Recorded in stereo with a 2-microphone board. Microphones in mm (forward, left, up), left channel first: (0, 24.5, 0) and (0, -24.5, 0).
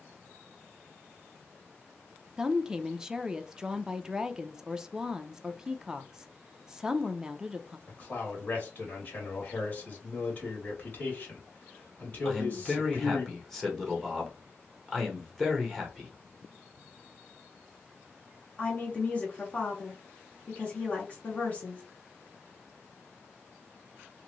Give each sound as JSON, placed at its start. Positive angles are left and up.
{"t": 2.4, "sound": "a woman speaking", "side_deg": -15, "distance_m": 0.5}
{"t": 7.9, "sound": "a man speaking", "side_deg": 35, "distance_m": 2.5}
{"t": 12.2, "sound": "a man speaking", "side_deg": 5, "distance_m": 1.5}
{"t": 18.6, "sound": "a woman speaking", "side_deg": 35, "distance_m": 1.4}